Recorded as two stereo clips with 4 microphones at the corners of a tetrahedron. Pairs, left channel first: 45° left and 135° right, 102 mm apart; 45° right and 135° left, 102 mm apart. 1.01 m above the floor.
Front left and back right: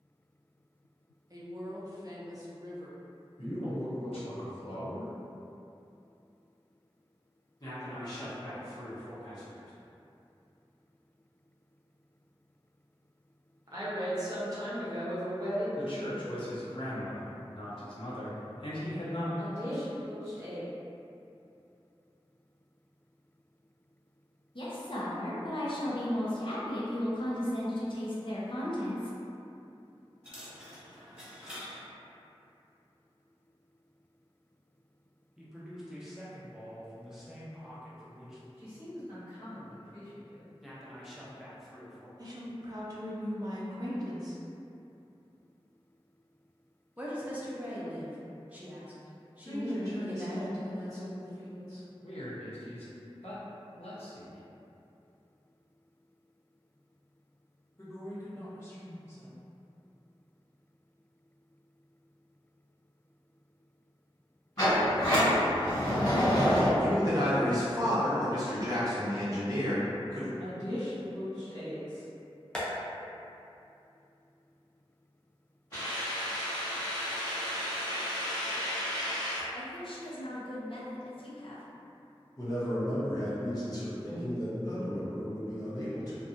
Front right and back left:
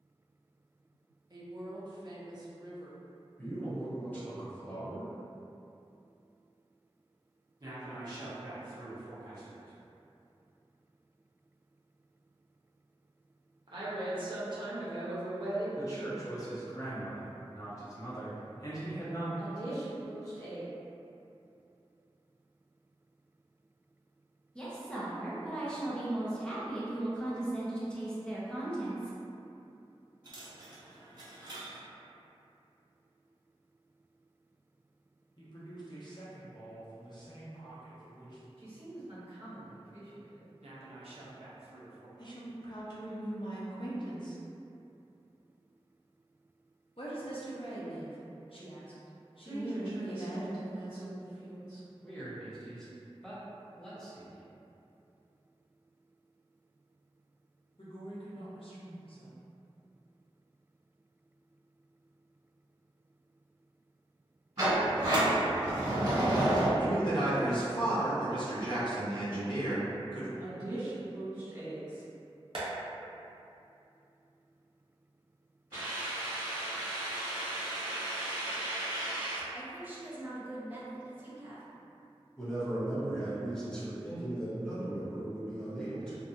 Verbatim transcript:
A world-famous river. You know what looks like a flower? Nat and I shoved back three or four passengers. I read some time ago of a way. The church was his grandmother, not his mother, and he had not... Yes, sire, but I shall be most happy if you will condescend to taste their contents. He produced a second ball from the same pocket from which... She seems uncommonly appreciative. Now that I shoved back three or four... I shall be proud to renew my acquaintance. Where does Mister Gray live? She asked. She usually came out in the fields. Weird business, but let's see. Grigori could not restrain himself. Knew that either his father or Mister Jackson, the engineer, could... A dish of poached eggs. I think she has not a good method as you have. Whenever a member had reasons for thinking that another member would be unable to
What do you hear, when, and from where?
1.3 s a woman speaking: 175° left, 0.5 m
3.4 s a man speaking: 30° left, 1.1 m
7.6 s a man speaking: 90° left, 1.0 m
13.7 s a woman speaking: 175° left, 0.8 m
15.8 s a man speaking: 10° left, 0.8 m
19.4 s a woman speaking: 90° right, 1.0 m
24.6 s a woman speaking: 35° left, 0.6 m
30.2 s a dropped coin: 150° left, 0.6 m
35.4 s a man speaking: 50° right, 0.6 m
38.6 s a man speaking: 160° left, 1.3 m
40.6 s a man speaking: 135° left, 0.6 m
42.2 s a woman speaking: 85° right, 0.5 m
47.0 s a woman speaking: 60° right, 0.6 m
49.5 s a woman speaking: 100° left, 1.5 m
52.0 s a man speaking: 40° left, 0.8 m
57.8 s a woman speaking: 20° right, 0.7 m
64.6 s a sliding door: 95° left, 1.8 m
66.8 s a man speaking: 85° right, 0.8 m
70.4 s a woman speaking: 90° left, 1.7 m
72.5 s tapping: 125° left, 0.6 m
75.7 s a hiss: 105° left, 1.5 m
79.5 s a woman speaking: 65° left, 0.6 m
82.4 s a man speaking: 35° left, 0.8 m